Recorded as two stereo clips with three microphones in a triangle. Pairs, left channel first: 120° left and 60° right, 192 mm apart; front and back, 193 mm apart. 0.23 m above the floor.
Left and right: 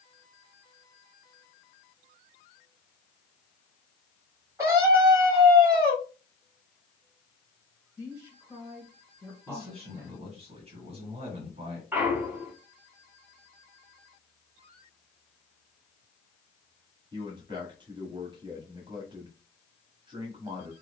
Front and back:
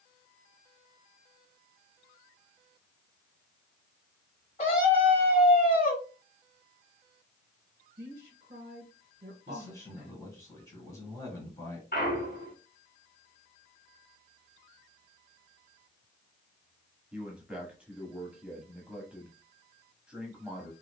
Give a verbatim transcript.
The session of the legislature was enlivened by He went back to the work he had neglected, drank moderately.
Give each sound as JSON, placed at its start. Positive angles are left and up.
{"t": 4.6, "sound": "a scream", "azimuth_deg": 5, "distance_m": 1.2}
{"t": 8.0, "sound": "a woman speaking", "azimuth_deg": -145, "distance_m": 2.5}
{"t": 9.5, "sound": "a man speaking", "azimuth_deg": -55, "distance_m": 1.8}
{"t": 11.9, "sound": "a clunk", "azimuth_deg": 20, "distance_m": 1.5}
{"t": 17.1, "sound": "a man speaking", "azimuth_deg": -100, "distance_m": 1.2}